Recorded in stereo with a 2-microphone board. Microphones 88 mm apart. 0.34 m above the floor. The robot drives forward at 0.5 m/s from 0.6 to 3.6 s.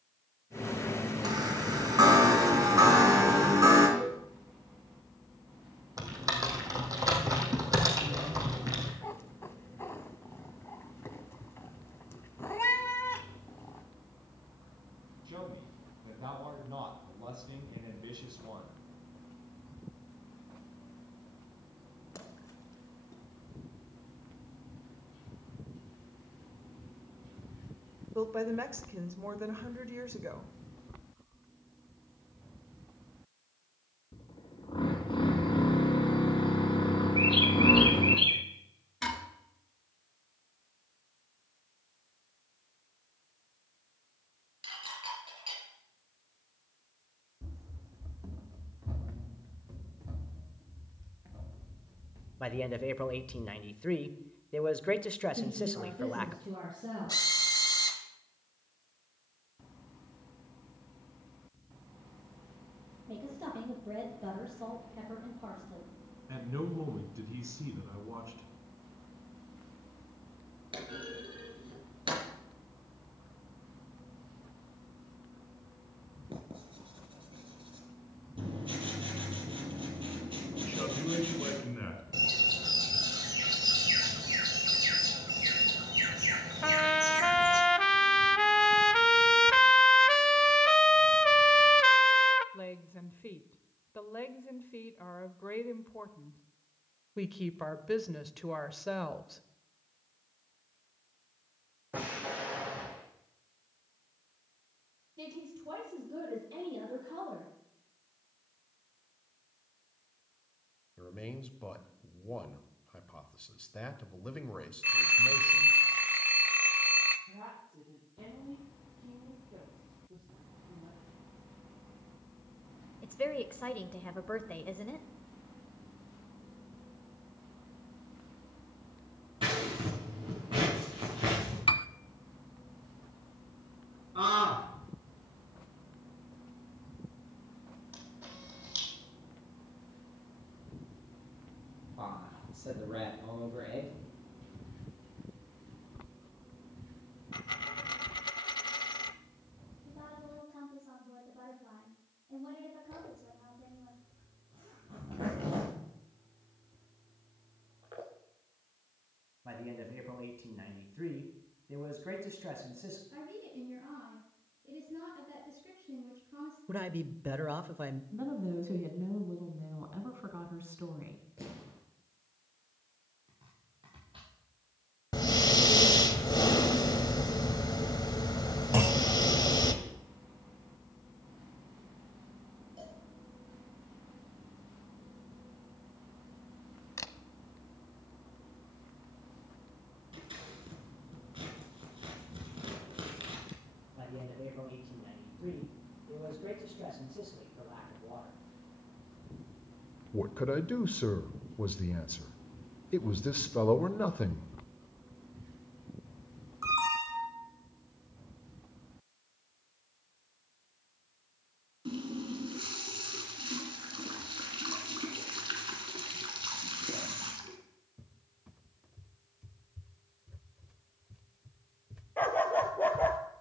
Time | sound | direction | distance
1.2 | a chime | 50° right (ahead or behind) | 3 m
4.0 | a cowbell | 75° right (ahead or behind) | 5 m
6.0 | typing on a keyboard | 40° right (ahead or behind) | 3 m
9.0 | a cat meowing | 30° left (ahead or behind) | 1.3 m
15.2 | a man speaking | 60° right (ahead or behind) | 3 m
22.1 | a splash | 35° left (ahead or behind) | 3 m
28.1 | a woman speaking | 30° right (ahead or behind) | 1.3 m
34.1 | a drill | 65° left (ahead or behind) | 3 m
37.2 | a bird | 75° right (ahead or behind) | 2.0 m
39.0 | dishes clattering | 5° left (ahead or behind) | 3.5 m
44.6 | dishes clattering | 75° right (ahead or behind) | 4 m
47.4 | running footsteps | 40° right (ahead or behind) | 1.1 m
52.4 | a man speaking | 15° left (ahead or behind) | 1.0 m
55.4 | a woman speaking | 55° right (ahead or behind) | 4.5 m
57.1 | a drill | 45° left (ahead or behind) | 2 m
63.1 | a woman speaking | 30° right (ahead or behind) | 7 m
66.3 | a man speaking | 35° right (ahead or behind) | 3 m
70.7 | a clunk | 70° right (ahead or behind) | 4.5 m
76.3 | writing | 75° right (ahead or behind) | 3 m
78.4 | writing | 75° right (ahead or behind) | 4 m
80.6 | a man speaking | 20° left (ahead or behind) | 3.5 m
82.1 | a bird | 50° right (ahead or behind) | 1.8 m
86.6 | a trumpet | 5° left (ahead or behind) | 0.5 m
92.5 | a woman speaking | 20° left (ahead or behind) | 0.9 m
97.2 | a woman speaking | centre (ahead or behind) | 1.0 m
101.9 | an explosion | 20° right (ahead or behind) | 4 m
105.2 | a woman speaking | 50° right (ahead or behind) | 7.5 m
111.0 | a man speaking | 10° left (ahead or behind) | 1.7 m
114.8 | a phone ringing | 25° right (ahead or behind) | 1.2 m
117.3 | a woman speaking | 70° right (ahead or behind) | 10 m
123.0 | a woman speaking | 20° left (ahead or behind) | 1.1 m
129.4 | scissors | 70° right (ahead or behind) | 9 m
131.7 | a piano | 85° left | 0.6 m
134.2 | a scream | 70° right (ahead or behind) | 6 m
137.9 | a camera shutter | 25° right (ahead or behind) | 6.5 m
142.0 | a man speaking | 75° right (ahead or behind) | 9.5 m
147.3 | a dropped coin | 60° left (ahead or behind) | 0.7 m
149.8 | a woman speaking | 60° right (ahead or behind) | 9.5 m
152.9 | a zipper | 70° right (ahead or behind) | 5.5 m
159.4 | a man speaking | 30° right (ahead or behind) | 3 m
163.1 | a woman speaking | 30° right (ahead or behind) | 9.5 m
166.7 | a man speaking | 25° right (ahead or behind) | 0.9 m
168.1 | a woman speaking | 30° right (ahead or behind) | 3 m
171.4 | an explosion | 35° right (ahead or behind) | 5 m
173.3 | chopping | 75° right (ahead or behind) | 7.5 m
175.1 | breathing | 50° left (ahead or behind) | 1.6 m
178.7 | a clunk | 30° right (ahead or behind) | 0.7 m
182.8 | a cowbell | 65° right (ahead or behind) | 7.5 m
187.0 | a camera shutter | 35° left (ahead or behind) | 0.6 m
190.1 | scissors | 75° right (ahead or behind) | 4 m
193.9 | a man speaking | 80° right | 8.5 m
200.1 | a man speaking | 20° left (ahead or behind) | 0.8 m
206.6 | an alarm | 35° right (ahead or behind) | 3.5 m
211.8 | a running tap | 70° right (ahead or behind) | 2.5 m
218.0 | a cupboard door | 10° right (ahead or behind) | 1.0 m
222.2 | a dog barking | 20° left (ahead or behind) | 1.7 m